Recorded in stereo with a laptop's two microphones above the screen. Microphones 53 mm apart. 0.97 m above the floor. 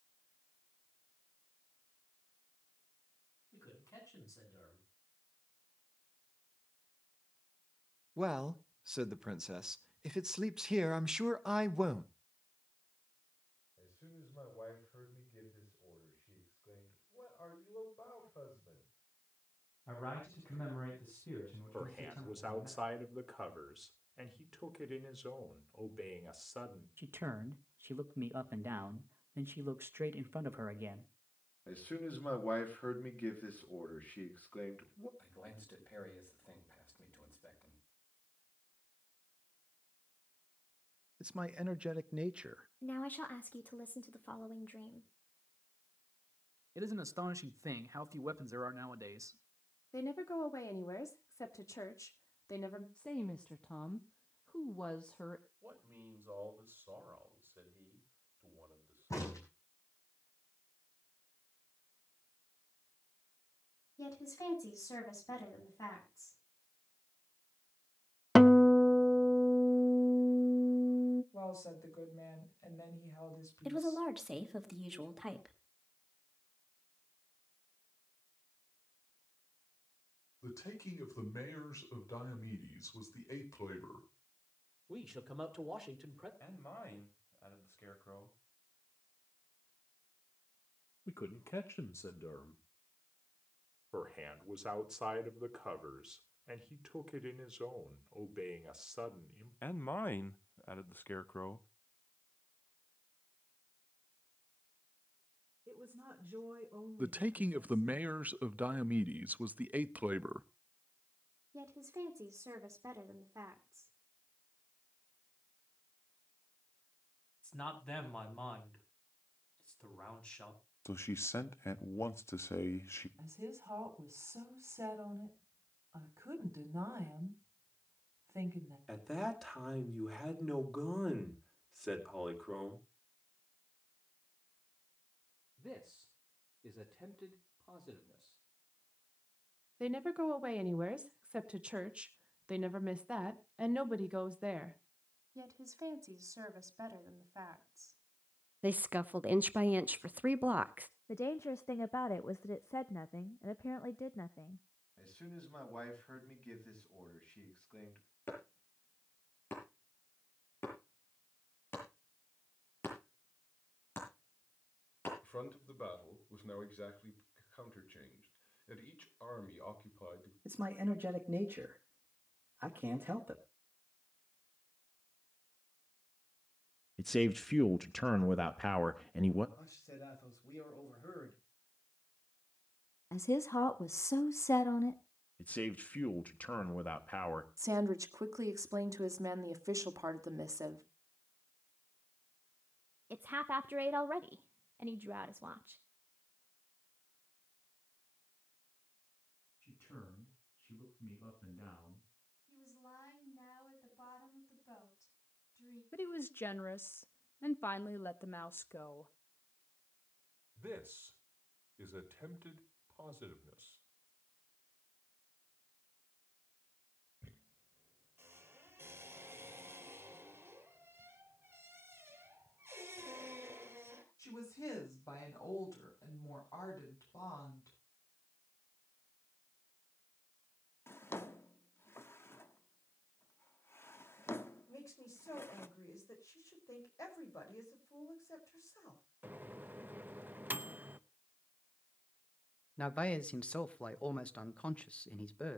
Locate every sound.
3.5 s a man speaking: 85° left, 9.5 m
8.2 s a man speaking: 10° right (ahead or behind), 1.2 m
13.8 s a man speaking: 60° left (ahead or behind), 5.5 m
19.9 s a man speaking: 40° left (ahead or behind), 7.5 m
21.7 s a man speaking: centre (ahead or behind), 3.5 m
27.0 s a man speaking: 45° right (ahead or behind), 1.2 m
31.7 s a man speaking: 25° left (ahead or behind), 2.5 m
35.2 s a man speaking: 40° left (ahead or behind), 4 m
41.2 s a man speaking: 20° right (ahead or behind), 0.7 m
42.8 s a woman speaking: 30° left (ahead or behind), 1.6 m
46.8 s a man speaking: 75° right (ahead or behind), 1.0 m
49.9 s a woman speaking: 75° left (ahead or behind), 2.0 m
53.0 s a woman speaking: 20° left (ahead or behind), 1.2 m
55.6 s a man speaking: 40° right (ahead or behind), 4.5 m
59.1 s a crack: 80° left, 5.5 m
64.0 s a woman speaking: 85° left, 8 m
68.3 s a guitar: centre (ahead or behind), 0.5 m
71.3 s a woman speaking: 80° left, 5 m
73.7 s a woman speaking: 5° right (ahead or behind), 1.5 m
80.4 s a man speaking: 80° left, 4.5 m
84.9 s a man speaking: 5° right (ahead or behind), 4 m
86.4 s a man speaking: 50° left (ahead or behind), 5 m
91.1 s a man speaking: 55° left (ahead or behind), 1.1 m
93.9 s a man speaking: 10° right (ahead or behind), 3 m
99.6 s a man speaking: 35° left (ahead or behind), 0.7 m
105.7 s a woman speaking: 35° right (ahead or behind), 2.5 m
107.0 s a man speaking: 30° right (ahead or behind), 0.7 m
111.5 s a woman speaking: 55° right (ahead or behind), 2.5 m
117.4 s a man speaking: 20° left (ahead or behind), 6 m
120.8 s a man speaking: 55° left (ahead or behind), 1.3 m
123.2 s a woman speaking: 60° right (ahead or behind), 2.5 m
128.9 s a man speaking: 5° left (ahead or behind), 2.5 m
135.6 s a man speaking: centre (ahead or behind), 3 m
139.8 s a woman speaking: 20° right (ahead or behind), 1.1 m
145.3 s a woman speaking: 75° right (ahead or behind), 2.0 m
148.6 s a woman speaking: 30° right (ahead or behind), 0.7 m
151.1 s a woman speaking: 55° left (ahead or behind), 0.5 m
155.0 s a man speaking: 20° left (ahead or behind), 6.5 m
158.3 s chopping: 45° left (ahead or behind), 7.5 m
165.2 s a man speaking: 30° left (ahead or behind), 4 m
170.4 s a man speaking: 35° right (ahead or behind), 1.3 m
177.0 s a man speaking: 5° left (ahead or behind), 0.8 m
179.6 s a man speaking: 85° left, 4 m
183.1 s a woman speaking: 60° left (ahead or behind), 1.2 m
185.4 s a man speaking: 30° left (ahead or behind), 1.7 m
187.6 s a woman speaking: 80° right, 1.5 m
193.1 s a woman speaking: 35° right (ahead or behind), 0.6 m
199.6 s a man speaking: 55° left (ahead or behind), 10 m
202.5 s a woman speaking: 75° left (ahead or behind), 7 m
205.9 s a woman speaking: 45° left (ahead or behind), 1.0 m
210.6 s a man speaking: 35° right (ahead or behind), 3.5 m
217.2 s a squeak: 40° right (ahead or behind), 4 m
224.2 s a woman speaking: 85° left, 6.5 m
230.9 s a drawer: 45° left (ahead or behind), 0.7 m
234.7 s a woman speaking: 75° left (ahead or behind), 5 m
239.2 s a microwave: 35° right (ahead or behind), 0.9 m
242.8 s a man speaking: 20° left (ahead or behind), 1.2 m